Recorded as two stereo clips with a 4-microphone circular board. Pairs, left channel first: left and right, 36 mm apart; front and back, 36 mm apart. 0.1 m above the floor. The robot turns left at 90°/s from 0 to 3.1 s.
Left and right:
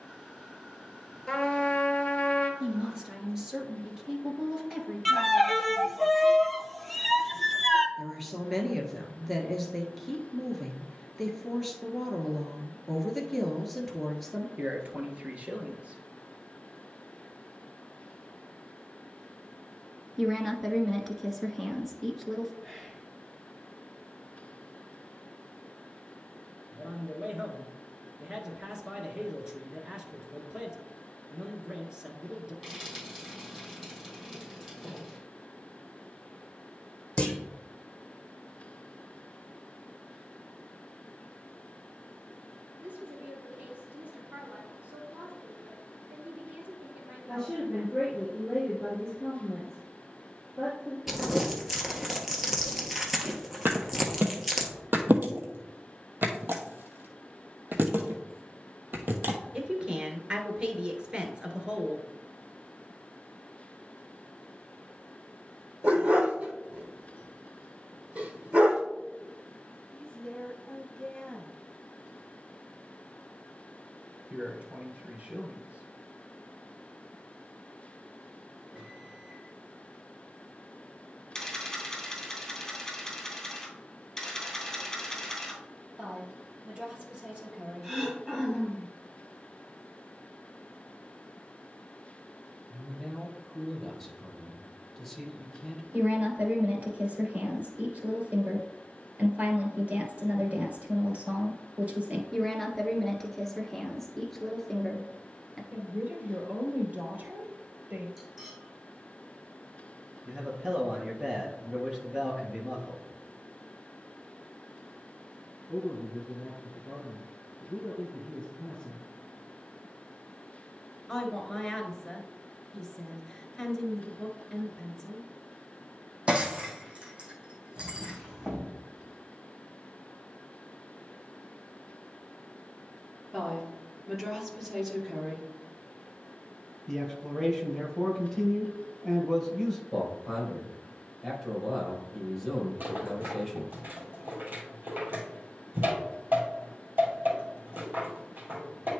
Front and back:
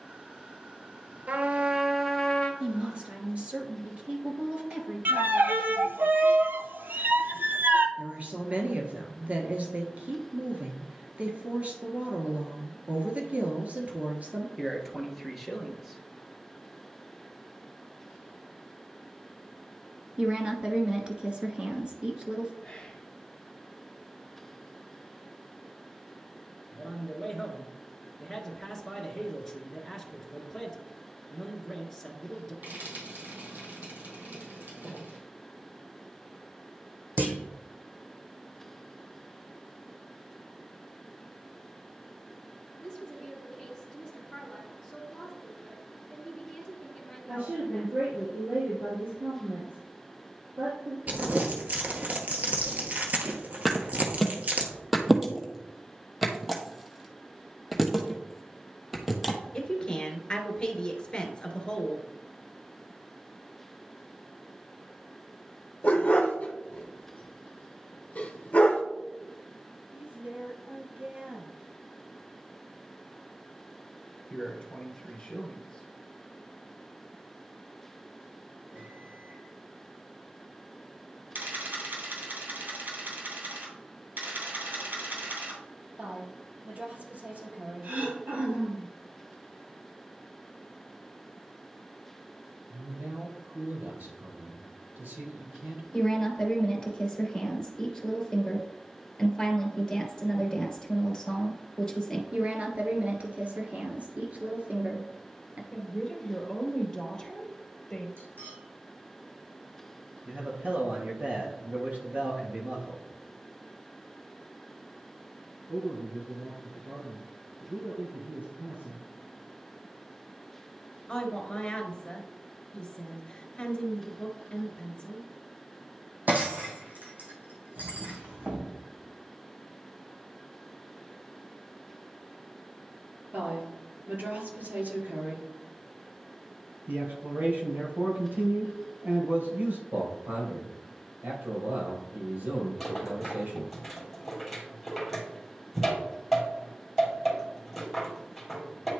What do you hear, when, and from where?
1.3 s a trumpet: 155° left, 1.0 m; by 2.5 s 45° left, 1.0 m
2.6 s a woman speaking: 110° right, 2 m; by 5.9 s 155° right, 2 m
5.0 s a violin: straight behind, 0.5 m
8.0 s a woman speaking: straight behind, 1.4 m
14.6 s a man speaking: 90° right, 1.4 m
20.2 s a woman speaking: 170° right, 1.1 m
22.6 s whispering: 10° right, 1.1 m
26.7 s a man speaking: 70° right, 1.5 m
32.6 s frying: 165° right, 3.5 m
37.2 s a clunk: 150° left, 1.1 m
42.8 s a woman speaking: 90° right, 3 m
47.3 s a woman speaking: 165° left, 3 m
51.1 s crumpling: 170° right, 1.4 m
53.6 s a thud: 95° right, 1.1 m
59.5 s a woman speaking: 50° right, 1.4 m
65.8 s a dog barking: 45° right, 1.1 m
69.9 s a woman speaking: 160° left, 1.9 m
74.3 s a man speaking: 65° right, 2.5 m
78.7 s a microwave: 140° right, 3 m
81.3 s a camera shutter: 170° left, 2.5 m
86.0 s a woman speaking: 145° right, 3 m
87.8 s throat clearing: 160° right, 2.5 m
92.7 s a man speaking: straight behind, 2.5 m
95.9 s a woman speaking: 75° right, 2.5 m
102.3 s a woman speaking: 170° left, 1.4 m
105.7 s a woman speaking: 75° right, 2.5 m
108.2 s cutlery clinking: 165° right, 3.5 m
110.2 s a man speaking: 145° right, 2.5 m
115.7 s a man speaking: 160° left, 2 m
121.1 s a woman speaking: 25° left, 1.3 m
126.3 s breaking glass: 140° right, 2 m
127.8 s a drawer: 160° right, 2.5 m
133.3 s a woman speaking: 165° right, 3 m
136.9 s a man speaking: 175° left, 3 m
139.9 s a man speaking: 175° right, 3.5 m
142.8 s a rattle: 90° right, 3 m